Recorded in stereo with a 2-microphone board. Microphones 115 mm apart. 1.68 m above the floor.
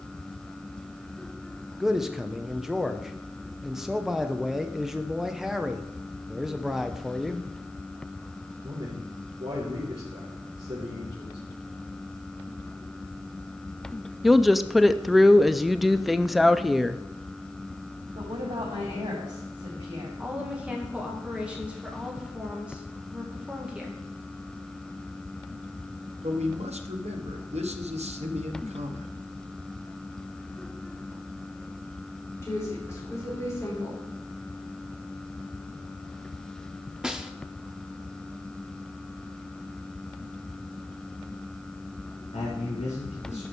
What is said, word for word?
Good is coming in George. And so, by the way, is your boy Harry. There's a bride for you. Woman, why read this time? Said the angels. You'll just put it through as you do things out here. But what about my heirs? Said Pierre. All the mechanical operations for all the forms were performed here. But we must remember, this is a simian comet. She was exquisitely simple. Have you visited the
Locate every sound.
1.8 s a man speaking: centre (ahead or behind), 0.8 m
8.6 s a man speaking: 55° right (ahead or behind), 4 m
14.2 s a woman speaking: centre (ahead or behind), 0.5 m
18.1 s a woman speaking: 75° right (ahead or behind), 4.5 m
20.2 s a woman speaking: 10° right (ahead or behind), 1.8 m
26.2 s a man speaking: 70° right (ahead or behind), 1.1 m
32.4 s a woman speaking: 25° left (ahead or behind), 4.5 m
37.0 s a snare drum: 5° right (ahead or behind), 0.7 m
42.3 s a man speaking: 85° left, 4.5 m